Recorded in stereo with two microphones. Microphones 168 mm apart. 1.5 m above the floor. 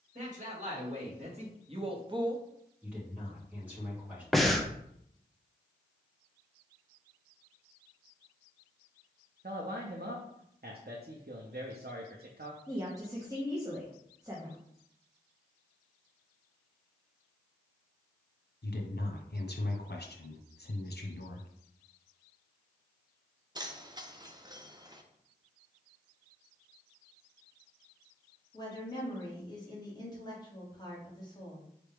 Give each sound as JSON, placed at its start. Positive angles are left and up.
{"t": 0.1, "sound": "a man speaking", "side_deg": -45, "distance_m": 2.0}
{"t": 2.8, "sound": "a woman speaking", "side_deg": -10, "distance_m": 2.5}
{"t": 4.3, "sound": "breathing", "side_deg": 0, "distance_m": 0.5}
{"t": 9.4, "sound": "a man speaking", "side_deg": -70, "distance_m": 0.6}
{"t": 12.7, "sound": "a woman speaking", "side_deg": -20, "distance_m": 0.9}
{"t": 18.6, "sound": "a woman speaking", "side_deg": 75, "distance_m": 0.9}
{"t": 23.6, "sound": "keys jangling", "side_deg": -25, "distance_m": 0.5}
{"t": 28.5, "sound": "a woman speaking", "side_deg": 25, "distance_m": 1.7}